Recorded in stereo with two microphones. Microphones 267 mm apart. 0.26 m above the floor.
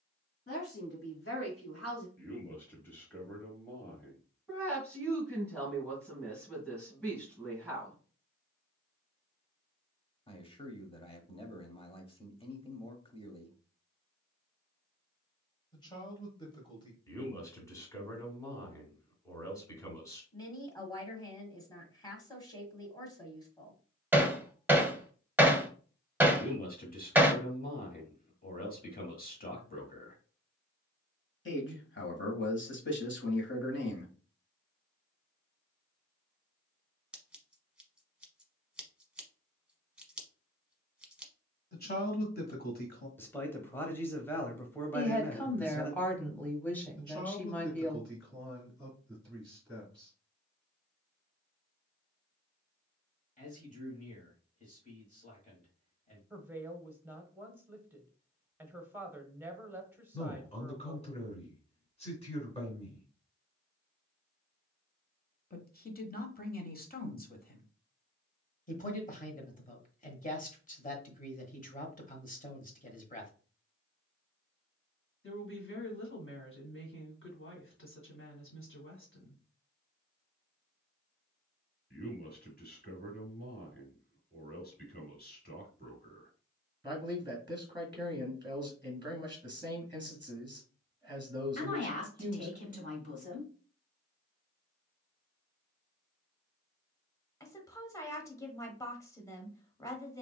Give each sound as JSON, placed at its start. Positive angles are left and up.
{"t": 0.5, "sound": "a woman speaking", "side_deg": 40, "distance_m": 1.7}
{"t": 2.2, "sound": "a man speaking", "side_deg": 10, "distance_m": 1.3}
{"t": 4.5, "sound": "a woman speaking", "side_deg": 5, "distance_m": 1.9}
{"t": 10.3, "sound": "a man speaking", "side_deg": 20, "distance_m": 0.9}
{"t": 15.7, "sound": "a man speaking", "side_deg": 15, "distance_m": 1.4}
{"t": 17.1, "sound": "a man speaking", "side_deg": 10, "distance_m": 1.8}
{"t": 20.3, "sound": "a woman speaking", "side_deg": 15, "distance_m": 1.3}
{"t": 24.1, "sound": "hammering", "side_deg": -5, "distance_m": 0.8}
{"t": 26.3, "sound": "a man speaking", "side_deg": 35, "distance_m": 1.8}
{"t": 31.4, "sound": "a man speaking", "side_deg": 45, "distance_m": 1.3}
{"t": 37.1, "sound": "scissors", "side_deg": -5, "distance_m": 0.9}
{"t": 41.7, "sound": "a man speaking", "side_deg": 35, "distance_m": 1.5}
{"t": 43.2, "sound": "a man speaking", "side_deg": 10, "distance_m": 0.9}
{"t": 44.9, "sound": "a woman speaking", "side_deg": 5, "distance_m": 1.2}
{"t": 47.0, "sound": "a man speaking", "side_deg": 0, "distance_m": 2.5}
{"t": 53.4, "sound": "a man speaking", "side_deg": 30, "distance_m": 1.6}
{"t": 56.3, "sound": "a woman speaking", "side_deg": -10, "distance_m": 1.0}
{"t": 60.1, "sound": "a man speaking", "side_deg": 25, "distance_m": 2.5}
{"t": 65.5, "sound": "a woman speaking", "side_deg": 35, "distance_m": 1.0}
{"t": 68.7, "sound": "a man speaking", "side_deg": 30, "distance_m": 1.2}
{"t": 75.2, "sound": "a woman speaking", "side_deg": 45, "distance_m": 2.5}
{"t": 81.9, "sound": "a man speaking", "side_deg": 35, "distance_m": 2.5}
{"t": 86.8, "sound": "a man speaking", "side_deg": -15, "distance_m": 1.7}
{"t": 91.5, "sound": "a woman speaking", "side_deg": 30, "distance_m": 2.0}
{"t": 97.4, "sound": "a woman speaking", "side_deg": 10, "distance_m": 1.0}